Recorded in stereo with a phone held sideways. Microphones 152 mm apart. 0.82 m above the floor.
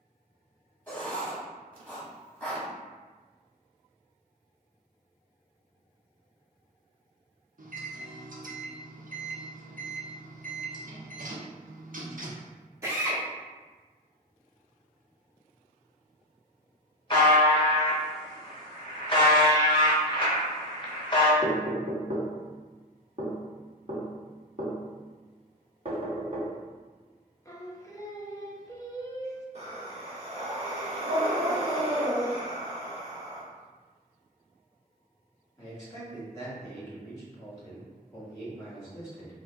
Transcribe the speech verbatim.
I expected that day to reach Dalton, only eight miles distant.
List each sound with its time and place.
0.9 s writing: 10° left (ahead or behind), 1.2 m
7.6 s a microwave: 65° right (ahead or behind), 0.7 m
12.8 s a drill: 20° right (ahead or behind), 0.7 m
17.1 s a buzzer: 35° left (ahead or behind), 0.8 m
21.4 s knocking: 40° right (ahead or behind), 1.3 m
27.4 s singing: 20° left (ahead or behind), 0.5 m
29.6 s breathing: 45° right (ahead or behind), 0.8 m
35.6 s a man speaking: 25° left (ahead or behind), 1.8 m